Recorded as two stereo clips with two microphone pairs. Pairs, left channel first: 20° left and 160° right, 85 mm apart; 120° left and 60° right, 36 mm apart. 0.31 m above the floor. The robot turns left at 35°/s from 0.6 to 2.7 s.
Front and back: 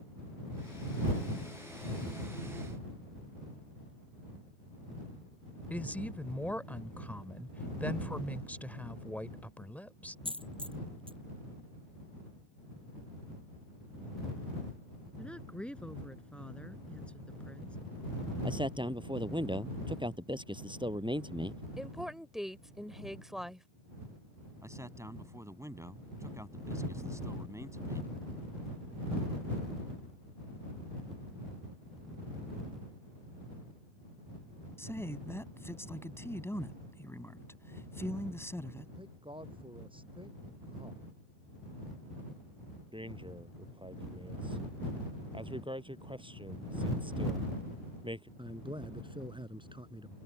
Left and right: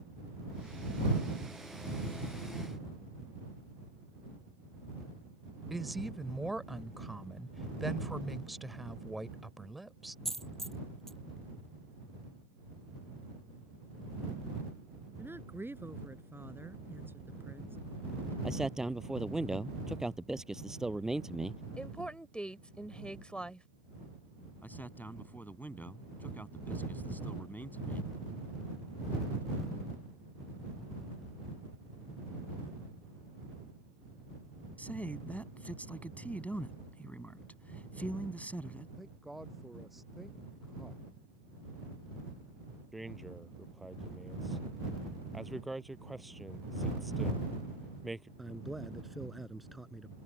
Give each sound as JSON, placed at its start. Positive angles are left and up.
{"t": 5.7, "sound": "a woman speaking", "azimuth_deg": 15}
{"t": 10.2, "sound": "a dropped coin", "azimuth_deg": -160}
{"t": 15.2, "sound": "a woman speaking", "azimuth_deg": -55}
{"t": 18.4, "sound": "a man speaking", "azimuth_deg": -135}
{"t": 21.8, "sound": "a woman speaking", "azimuth_deg": 120}
{"t": 24.6, "sound": "a man speaking", "azimuth_deg": 150}
{"t": 34.8, "sound": "a man speaking", "azimuth_deg": 75}
{"t": 39.0, "sound": "a man speaking", "azimuth_deg": -145}
{"t": 42.9, "sound": "a man speaking", "azimuth_deg": -150}
{"t": 48.4, "sound": "a man speaking", "azimuth_deg": -150}